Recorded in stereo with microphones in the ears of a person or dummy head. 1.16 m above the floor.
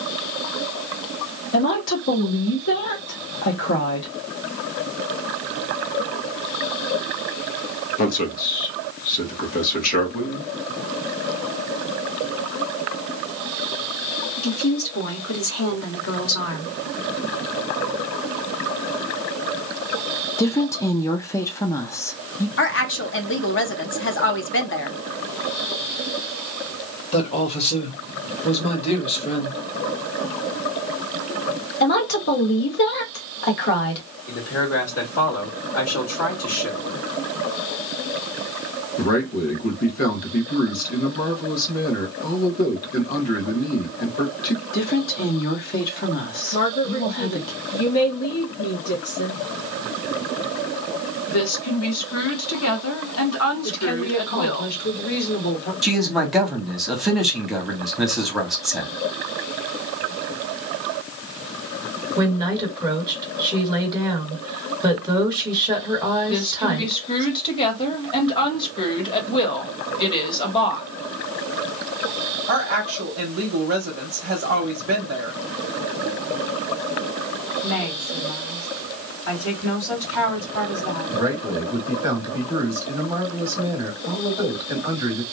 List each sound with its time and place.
1.5 s a woman speaking: 65° left (ahead or behind), 0.8 m
8.0 s a man speaking: 45° left (ahead or behind), 0.8 m
14.4 s a woman speaking: 70° left (ahead or behind), 1.2 m
20.4 s a woman speaking: 20° left (ahead or behind), 0.6 m
22.6 s a woman speaking: 60° left (ahead or behind), 0.6 m
27.1 s a man speaking: 35° left (ahead or behind), 1.2 m
31.8 s a woman speaking: 60° left (ahead or behind), 1.3 m
34.3 s a man speaking: 75° left (ahead or behind), 1.5 m
39.0 s a man speaking: 50° left (ahead or behind), 1.5 m
44.7 s a woman speaking: 45° left (ahead or behind), 0.8 m
46.5 s a woman speaking: 55° left (ahead or behind), 1.1 m
51.3 s a woman speaking: 85° left, 1.0 m
53.6 s a woman speaking: 55° left (ahead or behind), 1.3 m
55.8 s a man speaking: 5° right (ahead or behind), 0.8 m
62.2 s a woman speaking: 20° right (ahead or behind), 1.3 m
66.2 s a woman speaking: 30° left (ahead or behind), 1.2 m
72.5 s a woman speaking: 60° right (ahead or behind), 0.7 m
77.6 s a woman speaking: 65° left (ahead or behind), 1.9 m
81.1 s a man speaking: 15° right (ahead or behind), 1.4 m